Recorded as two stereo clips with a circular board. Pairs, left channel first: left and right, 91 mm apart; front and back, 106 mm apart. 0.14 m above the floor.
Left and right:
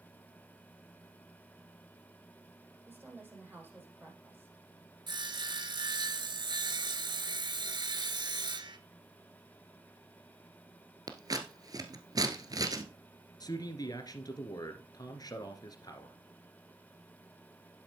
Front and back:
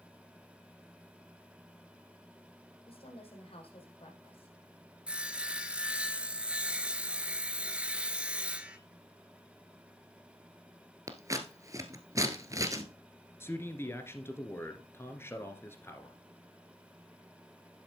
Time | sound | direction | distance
2.9 | a woman speaking | 25° right | 4.5 m
5.1 | sawing | 105° right | 0.9 m
11.1 | scissors | 125° right | 1.3 m
13.4 | a man speaking | 60° left | 1.6 m